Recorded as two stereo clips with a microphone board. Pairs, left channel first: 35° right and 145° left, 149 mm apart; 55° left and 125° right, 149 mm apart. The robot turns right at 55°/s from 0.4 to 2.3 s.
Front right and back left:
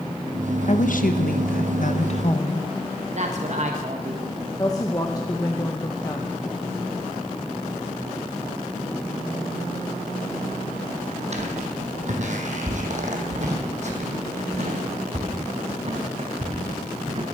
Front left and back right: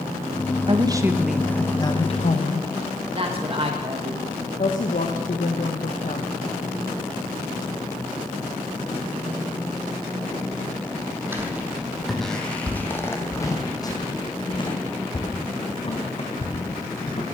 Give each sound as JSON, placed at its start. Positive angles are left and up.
{"t": 0.7, "sound": "a woman speaking", "azimuth_deg": -70, "distance_m": 1.1}
{"t": 3.1, "sound": "a man speaking", "azimuth_deg": -175, "distance_m": 1.2}
{"t": 4.6, "sound": "a woman speaking", "azimuth_deg": 30, "distance_m": 1.1}
{"t": 11.3, "sound": "footsteps", "azimuth_deg": 165, "distance_m": 1.9}